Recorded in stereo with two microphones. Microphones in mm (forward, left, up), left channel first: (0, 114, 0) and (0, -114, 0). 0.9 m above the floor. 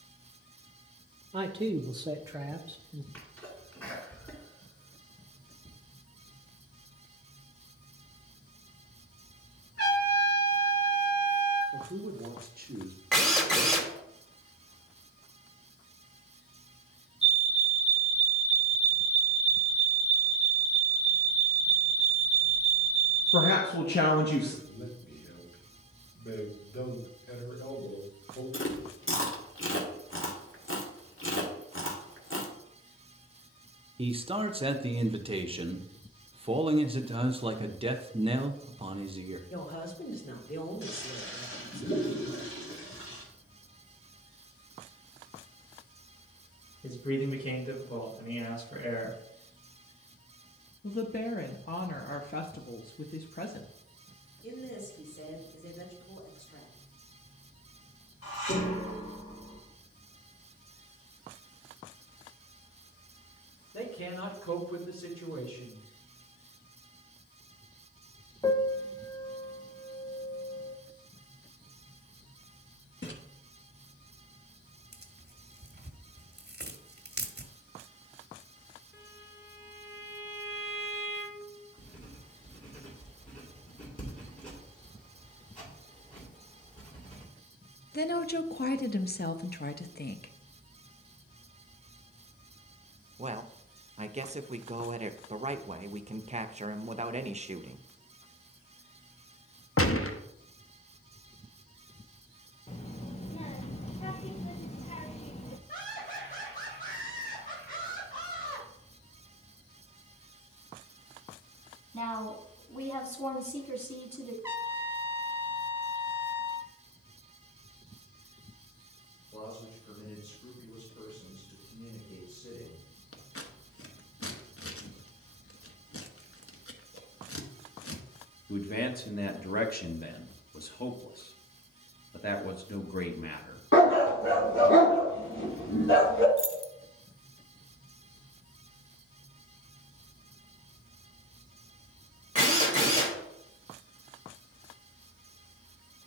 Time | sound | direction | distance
1.3 | a man speaking | 25° right (ahead or behind) | 0.7 m
3.1 | a sneeze | 15° left (ahead or behind) | 2.5 m
9.8 | a trumpet | 50° left (ahead or behind) | 4.5 m
11.7 | a man speaking | 45° right (ahead or behind) | 1.0 m
13.1 | a drill | centre (ahead or behind) | 1.6 m
17.2 | a fire alarm | 20° left (ahead or behind) | 2 m
23.3 | a woman speaking | 45° left (ahead or behind) | 1.1 m
24.6 | a man speaking | 45° left (ahead or behind) | 3 m
28.5 | chewing | 65° left (ahead or behind) | 1.7 m
34.0 | a man speaking | 25° right (ahead or behind) | 0.7 m
39.5 | a woman speaking | 40° left (ahead or behind) | 2 m
40.8 | a toilet flushing | 75° left (ahead or behind) | 2.5 m
46.8 | a man speaking | 30° left (ahead or behind) | 4 m
50.8 | a woman speaking | 40° left (ahead or behind) | 0.7 m
54.4 | a woman speaking | 55° left (ahead or behind) | 3.5 m
58.2 | dishes clattering | 85° left | 2.5 m
63.7 | a man speaking | 70° left (ahead or behind) | 2.5 m
68.4 | a piano | 20° left (ahead or behind) | 0.9 m
73.0 | a splash | 55° left (ahead or behind) | 1.4 m
74.9 | tearing paper | 45° right (ahead or behind) | 1.3 m
78.9 | a violin | 50° left (ahead or behind) | 1.9 m
81.8 | writing | 35° left (ahead or behind) | 2.5 m
87.9 | a woman speaking | 45° left (ahead or behind) | 0.6 m
93.2 | a man speaking | 30° right (ahead or behind) | 0.5 m
99.8 | a gunshot | 70° left (ahead or behind) | 0.7 m
102.7 | a child speaking | 30° left (ahead or behind) | 0.7 m
105.7 | laughter | 40° left (ahead or behind) | 4 m
111.9 | a woman speaking | 30° left (ahead or behind) | 2 m
114.4 | a trumpet | 10° right (ahead or behind) | 0.9 m
119.3 | a man speaking | 35° left (ahead or behind) | 3.5 m
123.1 | scissors | 75° left (ahead or behind) | 0.9 m
128.5 | a man speaking | 40° left (ahead or behind) | 1.1 m
133.7 | a dog barking | 65° left (ahead or behind) | 1.9 m
136.4 | keys jangling | 65° right (ahead or behind) | 0.8 m
142.3 | a drill | 25° left (ahead or behind) | 3.5 m